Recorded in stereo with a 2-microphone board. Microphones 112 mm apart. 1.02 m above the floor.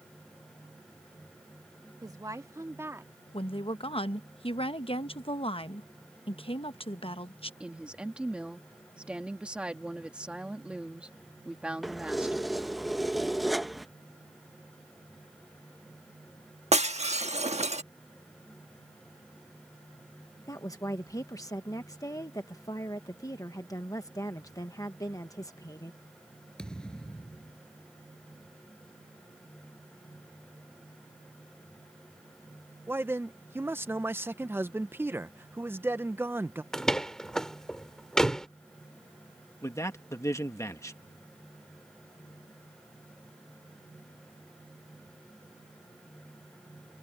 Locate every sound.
2.0 s a woman speaking: 35° right (ahead or behind); by 3.1 s 20° right (ahead or behind)
3.3 s a woman speaking: 55° left (ahead or behind)
7.6 s a woman speaking: 10° right (ahead or behind)
11.8 s keys jangling: centre (ahead or behind)
16.7 s breaking glass: 80° right
20.5 s a woman speaking: 30° left (ahead or behind)
26.6 s a thud: 5° left (ahead or behind)
32.9 s a man speaking: 20° right (ahead or behind)
36.7 s a door slam: 5° left (ahead or behind)
39.6 s a man speaking: 25° left (ahead or behind)